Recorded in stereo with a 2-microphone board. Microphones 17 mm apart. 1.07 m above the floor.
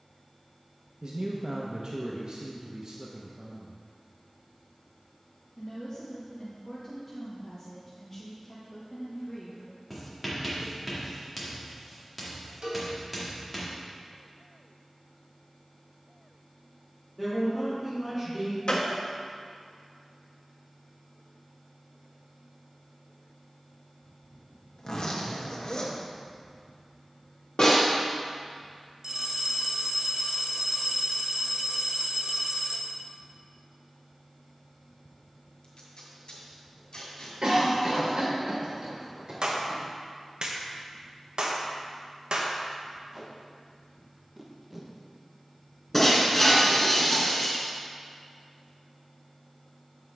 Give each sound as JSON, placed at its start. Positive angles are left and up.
{"t": 1.0, "sound": "a man speaking", "side_deg": -55, "distance_m": 0.8}
{"t": 5.6, "sound": "a woman speaking", "side_deg": 15, "distance_m": 1.2}
{"t": 9.9, "sound": "writing", "side_deg": 0, "distance_m": 1.9}
{"t": 12.6, "sound": "a cowbell", "side_deg": -50, "distance_m": 2.5}
{"t": 17.2, "sound": "a man speaking", "side_deg": -10, "distance_m": 2.5}
{"t": 18.7, "sound": "a gunshot", "side_deg": 70, "distance_m": 1.1}
{"t": 24.8, "sound": "a zipper", "side_deg": 65, "distance_m": 1.2}
{"t": 27.6, "sound": "a snare drum", "side_deg": 60, "distance_m": 2.0}
{"t": 29.0, "sound": "a bell", "side_deg": -35, "distance_m": 0.7}
{"t": 35.6, "sound": "tape being pulled", "side_deg": 65, "distance_m": 2.0}
{"t": 37.4, "sound": "a cough", "side_deg": -60, "distance_m": 1.4}
{"t": 39.4, "sound": "a clap", "side_deg": -65, "distance_m": 0.9}
{"t": 43.1, "sound": "tape being pulled", "side_deg": -10, "distance_m": 1.0}
{"t": 45.9, "sound": "breaking glass", "side_deg": 15, "distance_m": 2.0}